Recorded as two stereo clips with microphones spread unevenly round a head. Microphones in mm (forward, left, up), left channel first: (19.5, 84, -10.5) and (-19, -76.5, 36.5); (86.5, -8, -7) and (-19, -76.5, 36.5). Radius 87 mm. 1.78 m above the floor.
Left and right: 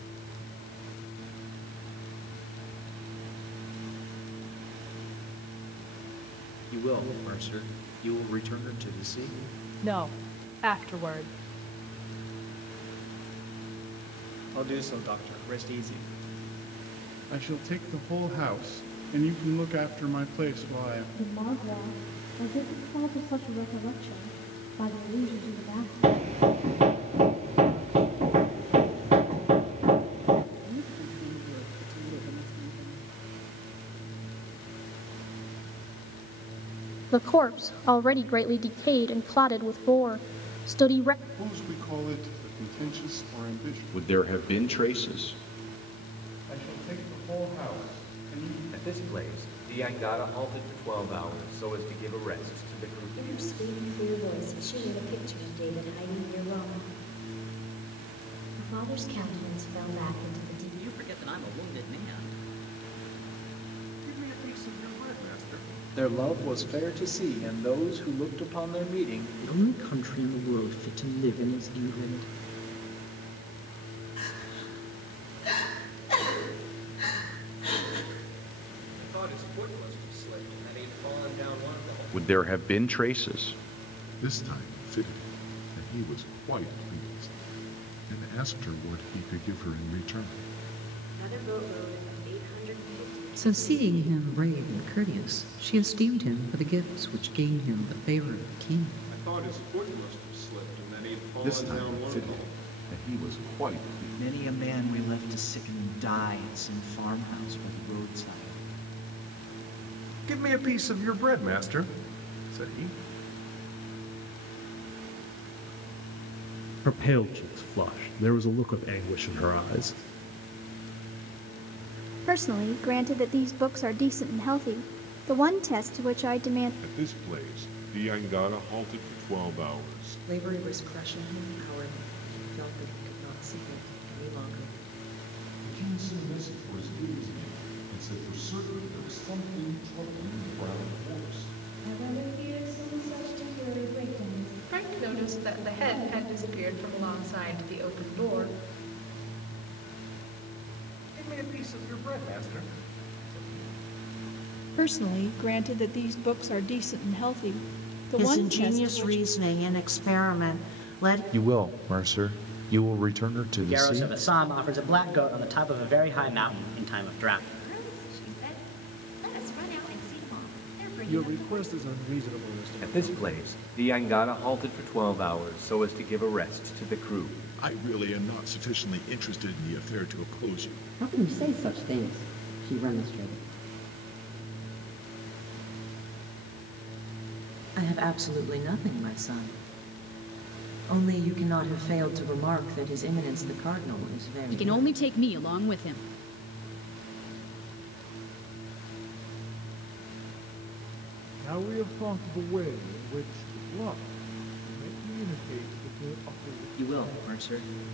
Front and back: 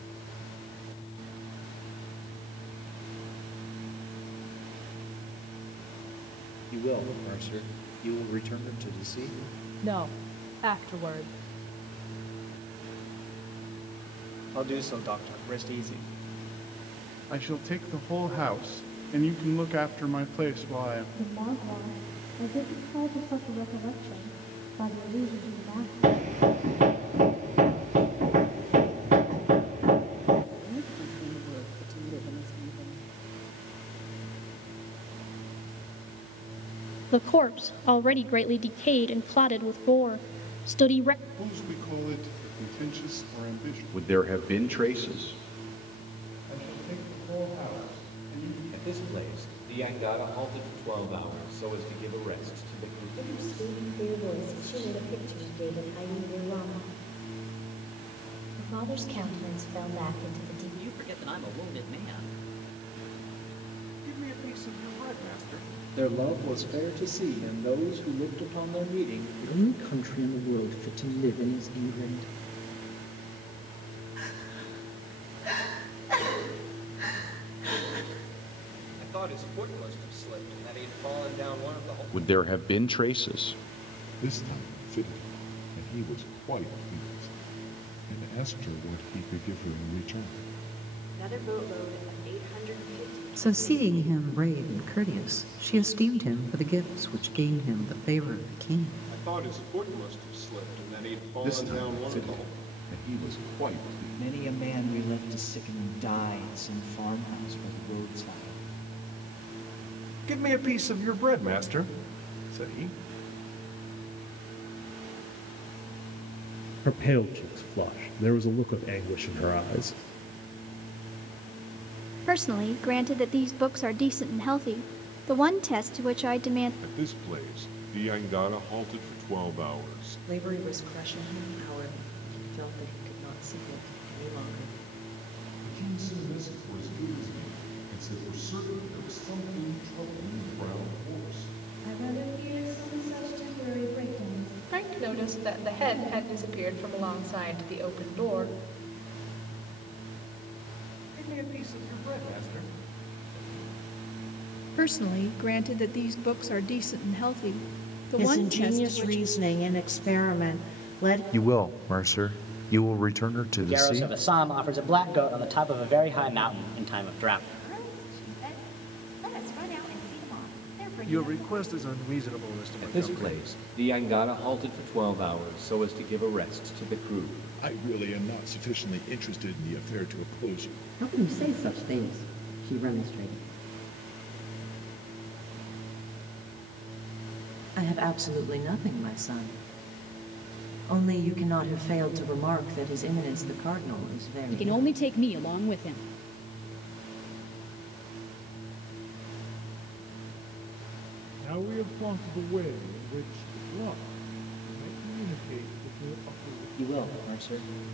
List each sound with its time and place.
6.7 s a man speaking: 80° left, 3.5 m
9.8 s a woman speaking: 175° right, 0.9 m
14.5 s a man speaking: 100° right, 3 m
17.3 s a man speaking: 75° right, 1.4 m
21.1 s a woman speaking: 135° left, 3.5 m
26.0 s hammering: 150° right, 0.8 m
30.6 s a woman speaking: 90° right, 3 m
37.1 s a woman speaking: 5° right, 0.7 m
41.2 s a man speaking: 165° right, 3 m
43.9 s a man speaking: 135° left, 2.5 m
46.5 s a man speaking: 165° left, 7 m
48.7 s a man speaking: 155° left, 5.5 m
53.2 s a woman speaking: 115° left, 6 m
58.6 s a woman speaking: 110° right, 9 m
60.8 s a man speaking: 120° right, 2.5 m
64.0 s a man speaking: 105° right, 5.5 m
66.0 s a man speaking: 165° left, 3.5 m
69.4 s a woman speaking: 60° left, 2 m
74.2 s crying: 135° left, 7.5 m
79.0 s a man speaking: 120° right, 7 m
82.1 s a man speaking: 25° right, 0.6 m
84.2 s a man speaking: 85° left, 1.6 m
91.1 s a woman speaking: 115° right, 7 m
93.4 s a woman speaking: 85° right, 1.8 m
99.1 s a man speaking: 115° right, 5 m
101.4 s a man speaking: straight behind, 3 m
104.2 s a man speaking: 90° left, 3.5 m
110.3 s a man speaking: 120° right, 2 m
116.8 s a man speaking: 60° left, 0.8 m
122.3 s a woman speaking: 115° right, 0.7 m
126.8 s a man speaking: 135° right, 1.4 m
130.3 s a woman speaking: 135° right, 3.5 m
135.6 s a man speaking: 160° right, 8.5 m
141.8 s a woman speaking: 150° right, 9.5 m
144.7 s a woman speaking: 105° right, 6 m
151.2 s a man speaking: 165° left, 8.5 m
154.8 s a woman speaking: 20° left, 1.2 m
158.2 s a woman speaking: 85° left, 1.4 m
161.3 s a man speaking: 40° right, 0.9 m
163.6 s a man speaking: 100° right, 2 m
167.5 s a woman speaking: 115° left, 6 m
171.1 s a man speaking: 65° right, 1.1 m
172.8 s a man speaking: 160° left, 2 m
177.6 s a man speaking: 75° left, 1.0 m
181.0 s a man speaking: 165° right, 2.5 m
187.8 s a woman speaking: 135° right, 3 m
194.5 s a woman speaking: 85° left, 0.6 m
201.4 s a man speaking: 165° right, 1.6 m
206.8 s a man speaking: 95° left, 3 m